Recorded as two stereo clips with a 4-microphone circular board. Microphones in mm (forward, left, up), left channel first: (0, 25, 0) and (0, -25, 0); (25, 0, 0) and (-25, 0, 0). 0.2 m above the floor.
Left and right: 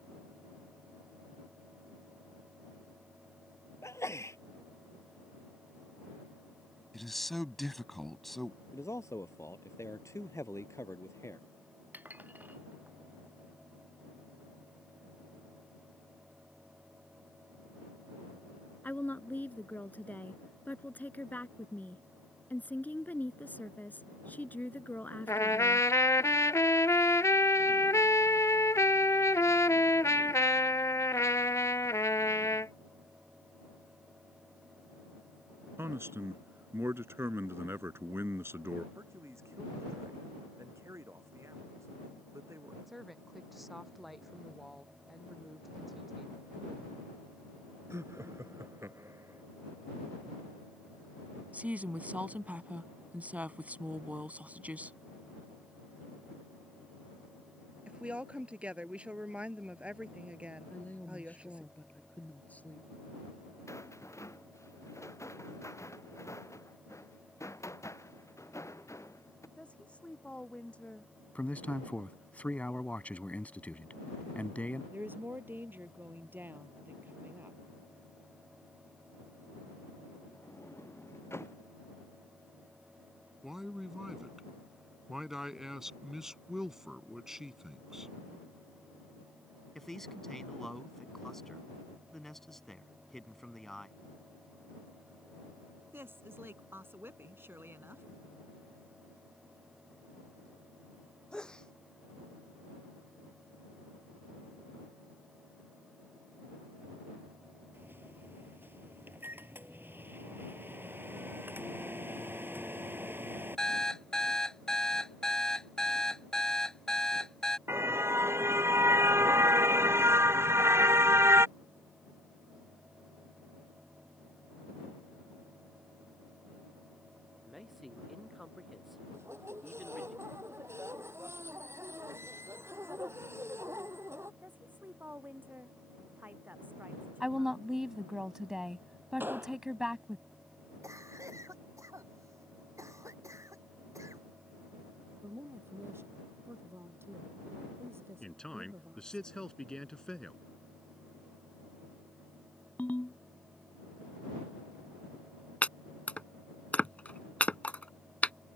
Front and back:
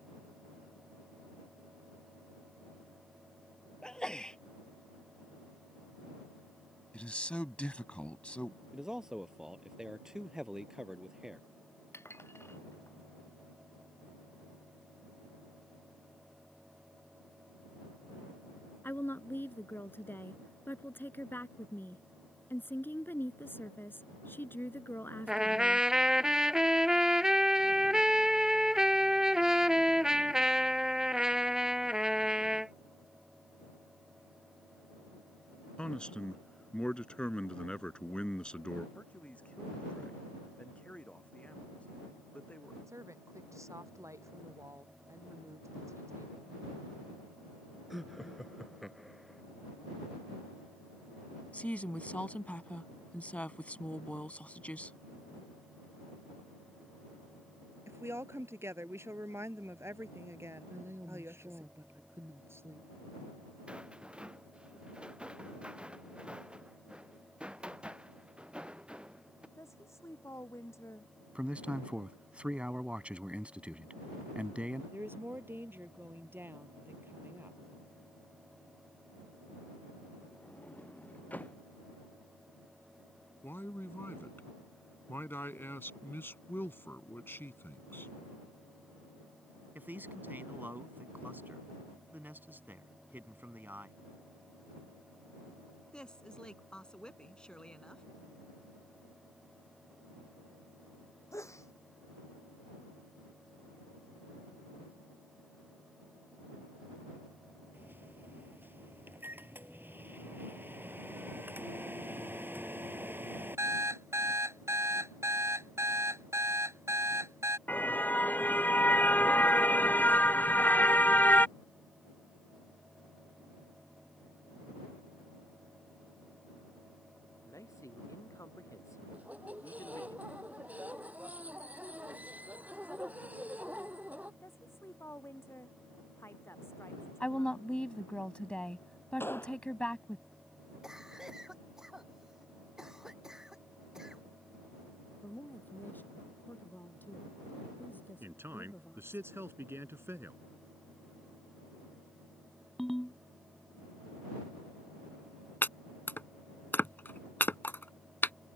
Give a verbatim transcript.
It is so difficult, so... It is also a fault if they are too heavily covered with hair. I will not leave the girl today, but will take her back with me. And sinking beneath the surface, she drew the girl after her. Honeston, more determined than ever to win this adorable... Hercules killed the dragon, then carried off the animals. But they were... The servant clicked a soft light from the wall and removed the tea table. Season with salt and pepper and serve with small boiled sausages. If we all come together, we shall remind them of everything again. I lay on my straw, but I could not sleep. Does he sleep all winter? From this time forth, three-hour watches were instituted, and day and... There is more danger going down than coming up. Why revive it? Might I ask Miss Wilfer what she thinks? If these contain a low, thick cluster, the nest is there, hidden from the eye. This is Lake Ossawippi, surely enough. Winter, piped up Stripes. I will not leave the girl today, but will take her back with... For more information, or to volunteer, please visit... In time, the Cid's health began to fail.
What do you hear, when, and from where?
3.8 s a sneeze: 75° left
6.9 s a man speaking: 10° left
8.7 s a man speaking: 100° left
11.9 s dishes clattering: 35° right
18.8 s a woman speaking: 40° left
25.3 s a trumpet: 100° left
35.8 s a man speaking: 70° right
39.0 s a man speaking: 65° right
42.9 s a woman speaking: 175° right
47.9 s laughter: 95° right
51.5 s a woman speaking: 50° right
57.9 s a woman speaking: 155° right
60.7 s a woman speaking: 150° left
63.7 s a rattle: 110° left
69.6 s a woman speaking: 25° left
71.3 s a man speaking: 130° left
74.9 s a woman speaking: 140° right
80.3 s a sliding door: 55° left
83.4 s a man speaking: 10° right
89.8 s a man speaking: 170° left
95.9 s a woman speaking: 70° right
101.3 s a sneeze: 15° left
107.7 s a microwave: 135° right
113.6 s an alarm clock: 165° left
117.7 s a car horn: 55° right
127.4 s a man speaking: straight ahead
129.1 s a squeak: 120° right
134.4 s a woman speaking: 35° right
137.2 s a woman speaking: 30° right
139.2 s a gunshot: 40° right
140.8 s a cough: 100° right
145.2 s a man speaking: 50° right
148.2 s a man speaking: 165° left
152.8 s a ringtone: 80° left
155.6 s chopping: 35° left